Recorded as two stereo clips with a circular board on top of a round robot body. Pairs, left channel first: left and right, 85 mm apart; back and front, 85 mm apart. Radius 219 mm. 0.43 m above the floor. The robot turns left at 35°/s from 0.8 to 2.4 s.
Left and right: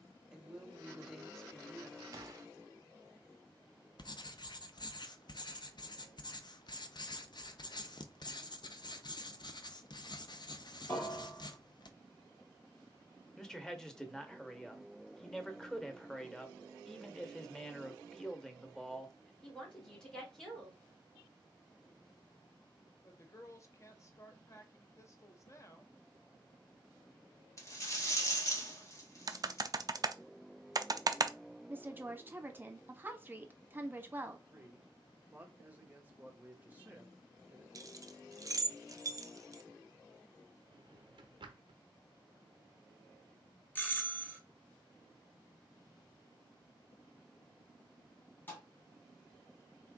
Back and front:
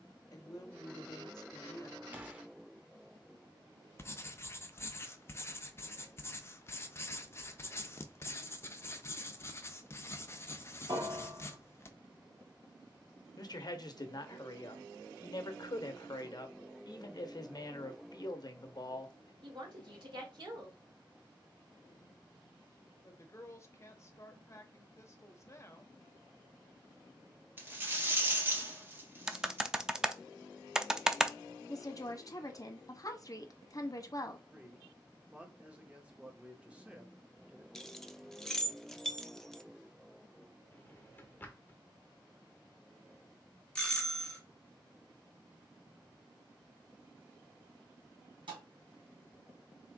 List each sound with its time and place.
0.3 s a woman speaking: 165° right, 1.1 m; by 2.0 s 150° left, 1.1 m
2.1 s a gunshot: 60° right, 1.0 m; by 2.5 s 70° right, 1.0 m
4.0 s writing: 120° left, 0.6 m
10.9 s a piano: 30° left, 2.5 m
13.4 s a man speaking: 175° left, 1.2 m
19.4 s a woman speaking: 10° left, 3 m
23.0 s a woman speaking: 135° left, 1.2 m
27.6 s a rattle: 55° left, 1.9 m
29.3 s typing on a keyboard: 80° right, 0.7 m
31.7 s a woman speaking: 150° right, 1.1 m
34.5 s a man speaking: 55° right, 1.4 m
37.8 s keys jangling: 95° right, 0.7 m
40.7 s a drawer: 110° right, 0.6 m
43.8 s a doorbell: 120° left, 1.6 m
48.5 s a thud: 25° left, 1.7 m